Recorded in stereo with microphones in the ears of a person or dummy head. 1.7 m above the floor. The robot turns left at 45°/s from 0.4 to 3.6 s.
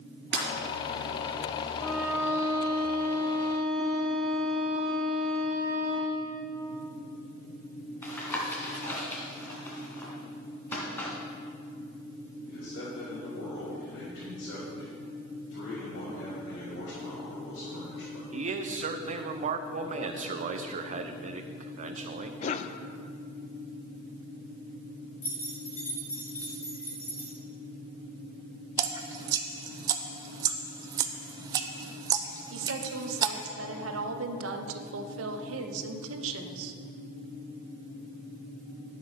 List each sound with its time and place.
0.3 s breaking glass: 65° right (ahead or behind), 4.5 m; by 0.4 s 70° right (ahead or behind), 4.5 m
1.8 s a violin: 5° left, 2 m; by 6.2 s 75° right, 2 m
8.0 s tapping: 15° left (ahead or behind), 2.5 m
12.5 s a man speaking: 65° left (ahead or behind), 3 m
18.3 s a man speaking: 40° right (ahead or behind), 0.8 m
22.4 s a cough: 40° left (ahead or behind), 0.7 m
25.2 s keys jangling: 15° left (ahead or behind), 2 m
28.8 s dripping: 20° right (ahead or behind), 0.5 m
32.5 s a woman speaking: 90° right, 1.0 m